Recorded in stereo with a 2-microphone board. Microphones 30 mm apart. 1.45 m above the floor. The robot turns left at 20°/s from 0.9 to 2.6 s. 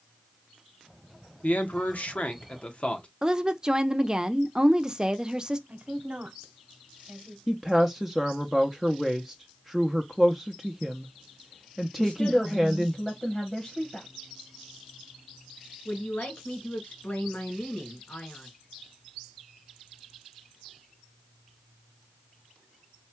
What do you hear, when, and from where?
1.4 s a man speaking: 65° left (ahead or behind), 1.1 m; by 3.1 s 45° left (ahead or behind), 1.1 m
3.2 s a woman speaking: 25° right (ahead or behind), 0.6 m
5.7 s a woman speaking: 65° right (ahead or behind), 1.0 m
7.5 s a woman speaking: 5° left (ahead or behind), 0.6 m
12.0 s a woman speaking: 20° left (ahead or behind), 1.3 m
15.8 s a man speaking: 80° left, 2.5 m